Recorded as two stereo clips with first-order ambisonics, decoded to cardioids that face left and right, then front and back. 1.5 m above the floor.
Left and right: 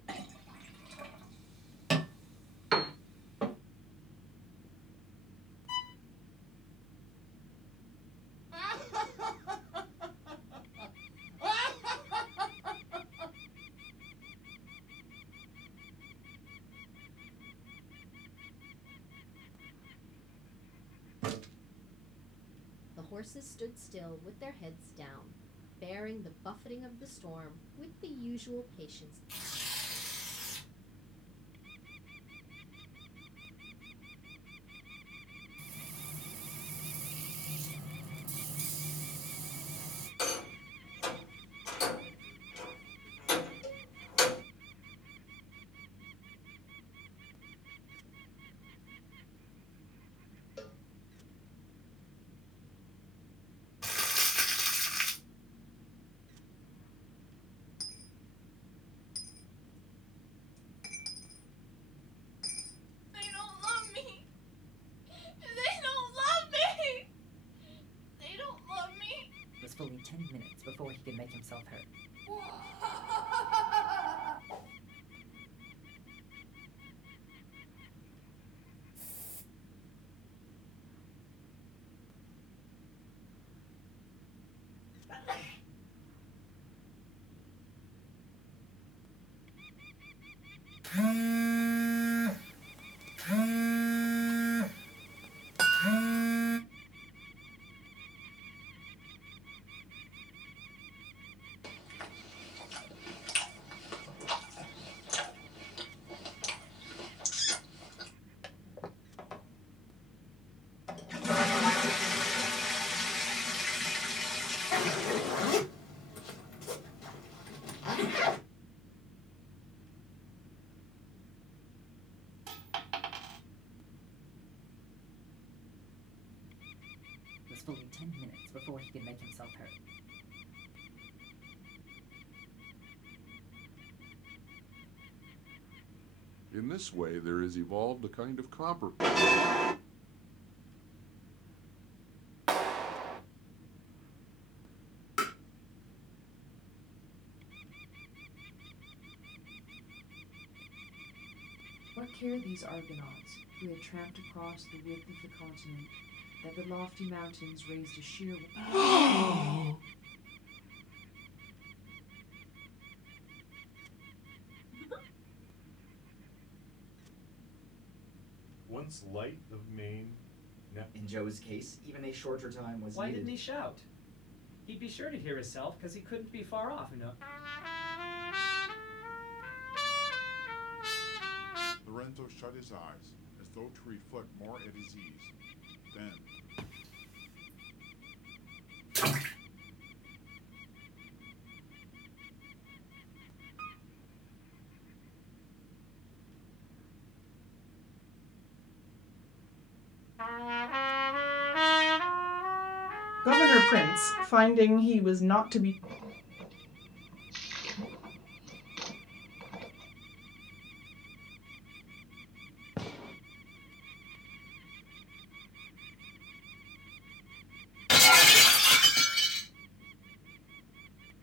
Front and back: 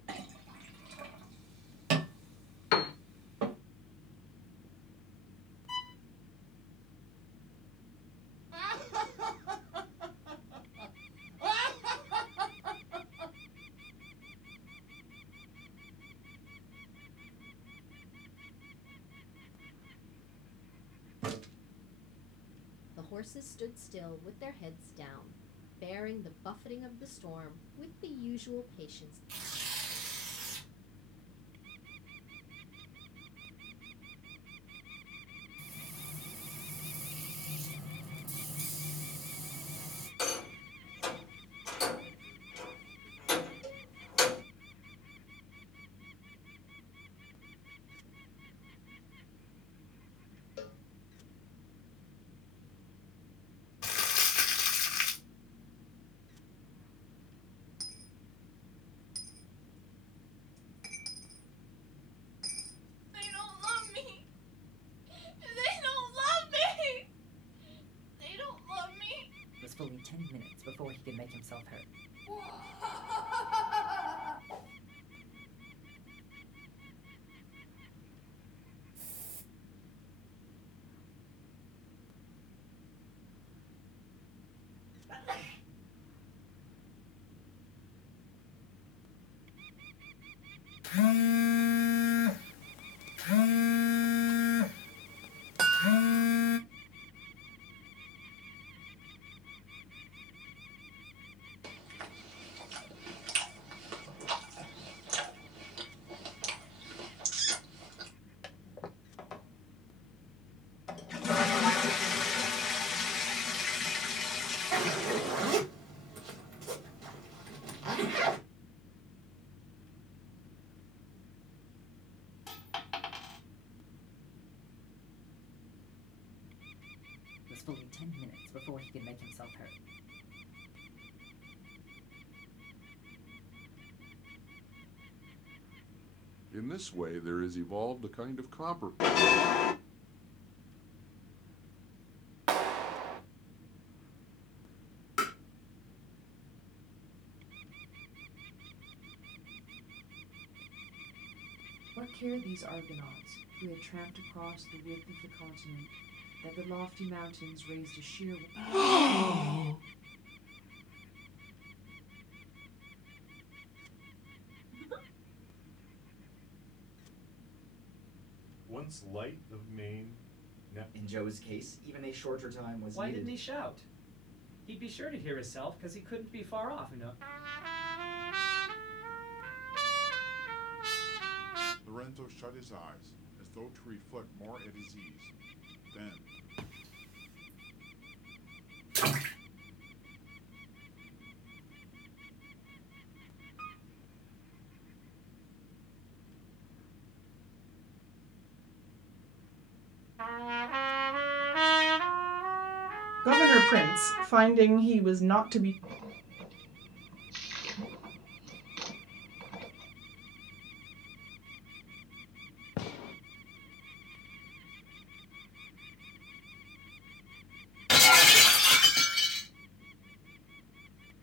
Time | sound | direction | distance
0.1 | a clink | 175° right | 1.4 m
2.7 | a piano | 20° right | 0.8 m
5.7 | a violin | 80° left | 0.6 m
8.5 | laughter | straight behind | 2 m
21.2 | a crack | 125° right | 0.7 m
23.0 | a woman speaking | 20° left | 0.5 m
29.3 | tearing paper | 155° left | 1.8 m
35.6 | frying | 115° right | 1.9 m
40.2 | a rattle | 60° left | 1.4 m
43.6 | a cowbell | 90° left | 1.9 m
50.6 | a cowbell | 20° left | 0.7 m
53.8 | crumpling | 10° left | 1.1 m
57.8 | a dropped coin | 100° left | 0.8 m
63.1 | crying | 160° left | 2.0 m
69.6 | a man speaking | 150° right | 0.7 m
72.3 | laughter | 80° right | 1.0 m
74.5 | a whoosh | 65° left | 0.9 m
79.0 | a hiss | 175° left | 1.8 m
85.1 | a sneeze | 135° left | 1.6 m
90.8 | a phone buzzing | straight ahead | 0.6 m
95.6 | a chime | 150° right | 1.1 m
101.6 | chewing | 150° left | 1.6 m
108.4 | a toilet flushing | 40° left | 0.6 m
114.7 | a zipper | 130° left | 1.7 m
122.5 | a dropped coin | 75° right | 1.2 m
127.5 | a man speaking | 30° right | 0.7 m
136.5 | a man speaking | 100° right | 0.5 m
139.0 | a bell | straight ahead | 0.9 m
142.5 | a clap | 155° right | 0.6 m
145.2 | tapping | 50° left | 1.5 m
152.0 | a woman speaking | 140° left | 1.1 m
158.6 | a gasp | 75° left | 1.0 m
164.7 | a giggle | 160° left | 0.8 m
168.7 | a man speaking | 95° left | 1.7 m
170.9 | a man speaking | 170° right | 1.7 m
172.9 | a man speaking | 100° left | 1.9 m
177.2 | a trumpet | 150° left | 0.7 m
181.8 | a man speaking | 100° left | 0.6 m
186.6 | a splash | 165° right | 1.2 m
193.6 | a piano | 110° right | 1.5 m
200.2 | a trumpet | 155° left | 2 m
203.2 | a woman speaking | 145° left | 1.3 m
205.8 | a splash | 175° left | 2.5 m
212.8 | a gunshot | 10° left | 0.5 m
217.9 | breaking glass | 65° left | 1.5 m